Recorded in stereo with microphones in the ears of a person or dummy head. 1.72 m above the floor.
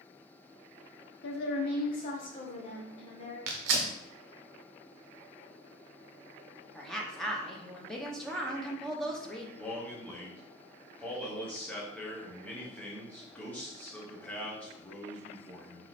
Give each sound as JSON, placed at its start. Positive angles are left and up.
{"t": 1.2, "sound": "a woman speaking", "side_deg": 75, "distance_m": 0.7}
{"t": 3.5, "sound": "tearing paper", "side_deg": -70, "distance_m": 0.7}
{"t": 6.8, "sound": "a woman speaking", "side_deg": 5, "distance_m": 0.8}
{"t": 9.6, "sound": "a man speaking", "side_deg": 10, "distance_m": 1.2}